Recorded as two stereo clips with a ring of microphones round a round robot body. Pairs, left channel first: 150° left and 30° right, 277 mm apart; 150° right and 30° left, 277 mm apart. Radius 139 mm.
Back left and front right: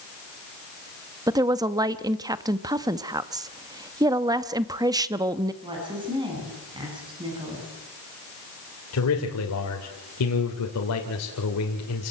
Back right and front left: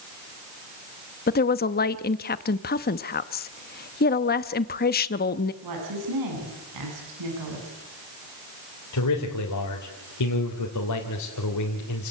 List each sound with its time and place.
1.3 s a woman speaking: 105° right, 0.9 m
5.6 s a woman speaking: 45° left, 7.5 m
8.9 s a man speaking: 175° right, 3 m